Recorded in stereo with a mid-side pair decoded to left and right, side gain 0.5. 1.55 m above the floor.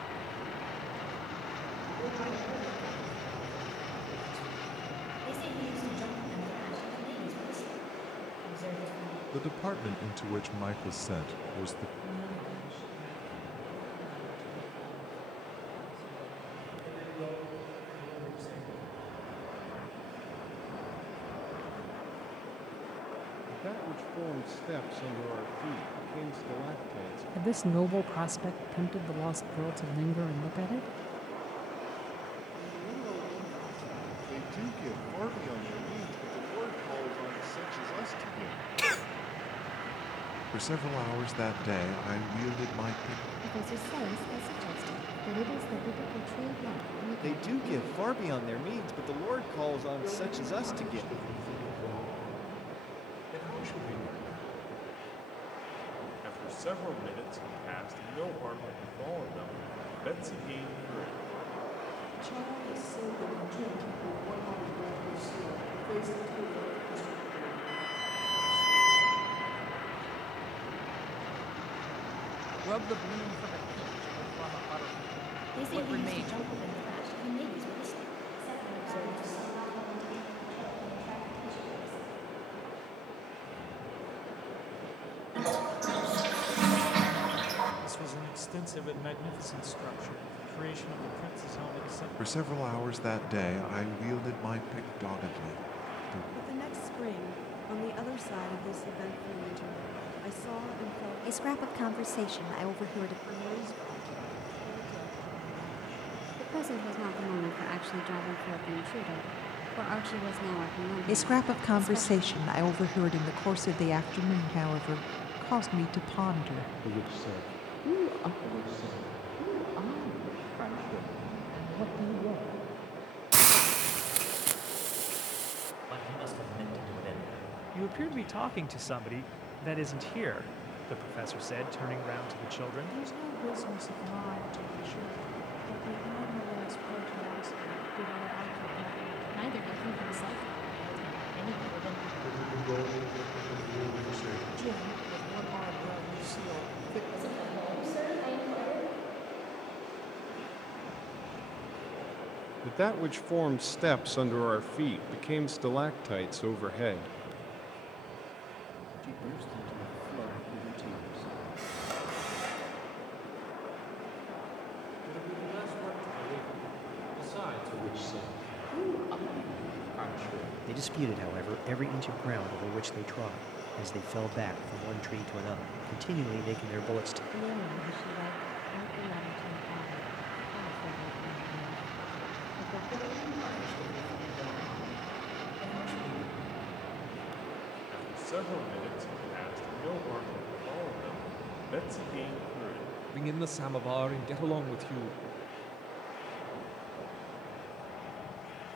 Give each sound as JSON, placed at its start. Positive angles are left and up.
{"t": 1.9, "sound": "a man speaking", "azimuth_deg": -55, "distance_m": 6.5}
{"t": 5.2, "sound": "a woman speaking", "azimuth_deg": 10, "distance_m": 7.0}
{"t": 9.3, "sound": "a man speaking", "azimuth_deg": 10, "distance_m": 0.9}
{"t": 12.0, "sound": "a woman speaking", "azimuth_deg": -10, "distance_m": 9.0}
{"t": 16.7, "sound": "a man speaking", "azimuth_deg": -45, "distance_m": 8.5}
{"t": 23.5, "sound": "a man speaking", "azimuth_deg": -10, "distance_m": 1.3}
{"t": 27.4, "sound": "a woman speaking", "azimuth_deg": -5, "distance_m": 0.6}
{"t": 32.6, "sound": "a woman speaking", "azimuth_deg": -45, "distance_m": 3.0}
{"t": 34.3, "sound": "a man speaking", "azimuth_deg": -10, "distance_m": 2.5}
{"t": 38.8, "sound": "a cough", "azimuth_deg": 5, "distance_m": 1.0}
{"t": 40.5, "sound": "a man speaking", "azimuth_deg": 35, "distance_m": 1.2}
{"t": 43.4, "sound": "a woman speaking", "azimuth_deg": -20, "distance_m": 3.0}
{"t": 47.2, "sound": "a man speaking", "azimuth_deg": 25, "distance_m": 0.6}
{"t": 50.0, "sound": "a man speaking", "azimuth_deg": 45, "distance_m": 5.0}
{"t": 56.2, "sound": "a man speaking", "azimuth_deg": -5, "distance_m": 3.0}
{"t": 62.1, "sound": "a woman speaking", "azimuth_deg": 30, "distance_m": 4.5}
{"t": 63.5, "sound": "a woman speaking", "azimuth_deg": 10, "distance_m": 4.5}
{"t": 67.7, "sound": "a violin", "azimuth_deg": -5, "distance_m": 5.5}
{"t": 72.6, "sound": "a woman speaking", "azimuth_deg": -30, "distance_m": 1.1}
{"t": 75.6, "sound": "a woman speaking", "azimuth_deg": 25, "distance_m": 4.0}
{"t": 78.4, "sound": "a woman speaking", "azimuth_deg": -60, "distance_m": 9.5}
{"t": 85.3, "sound": "a toilet flushing", "azimuth_deg": -55, "distance_m": 3.0}
{"t": 87.8, "sound": "a man speaking", "azimuth_deg": 45, "distance_m": 1.8}
{"t": 92.2, "sound": "a man speaking", "azimuth_deg": 10, "distance_m": 1.5}
{"t": 96.3, "sound": "a woman speaking", "azimuth_deg": 40, "distance_m": 1.9}
{"t": 101.2, "sound": "a woman speaking", "azimuth_deg": 60, "distance_m": 0.6}
{"t": 103.3, "sound": "a woman speaking", "azimuth_deg": -60, "distance_m": 1.5}
{"t": 106.4, "sound": "a woman speaking", "azimuth_deg": -30, "distance_m": 1.6}
{"t": 111.1, "sound": "a woman speaking", "azimuth_deg": 60, "distance_m": 0.6}
{"t": 116.8, "sound": "a man speaking", "azimuth_deg": 65, "distance_m": 1.0}
{"t": 118.4, "sound": "a man speaking", "azimuth_deg": -65, "distance_m": 2.5}
{"t": 123.3, "sound": "a hiss", "azimuth_deg": -60, "distance_m": 0.5}
{"t": 125.9, "sound": "a man speaking", "azimuth_deg": -30, "distance_m": 6.5}
{"t": 127.7, "sound": "a man speaking", "azimuth_deg": -5, "distance_m": 0.7}
{"t": 132.8, "sound": "a woman speaking", "azimuth_deg": 40, "distance_m": 2.5}
{"t": 139.3, "sound": "a woman speaking", "azimuth_deg": 50, "distance_m": 3.0}
{"t": 142.1, "sound": "a man speaking", "azimuth_deg": 40, "distance_m": 6.0}
{"t": 144.6, "sound": "a woman speaking", "azimuth_deg": -60, "distance_m": 2.5}
{"t": 147.1, "sound": "a woman speaking", "azimuth_deg": -55, "distance_m": 8.5}
{"t": 152.6, "sound": "a man speaking", "azimuth_deg": -10, "distance_m": 0.9}
{"t": 159.0, "sound": "a man speaking", "azimuth_deg": -50, "distance_m": 3.0}
{"t": 161.6, "sound": "a camera shutter", "azimuth_deg": -50, "distance_m": 10.0}
{"t": 165.1, "sound": "a man speaking", "azimuth_deg": -40, "distance_m": 5.0}
{"t": 167.7, "sound": "a man speaking", "azimuth_deg": 10, "distance_m": 6.0}
{"t": 170.7, "sound": "a man speaking", "azimuth_deg": -30, "distance_m": 1.1}
{"t": 177.3, "sound": "a woman speaking", "azimuth_deg": 65, "distance_m": 1.0}
{"t": 182.9, "sound": "a man speaking", "azimuth_deg": 15, "distance_m": 8.0}
{"t": 187.9, "sound": "a man speaking", "azimuth_deg": 25, "distance_m": 2.5}
{"t": 193.1, "sound": "a man speaking", "azimuth_deg": -25, "distance_m": 1.1}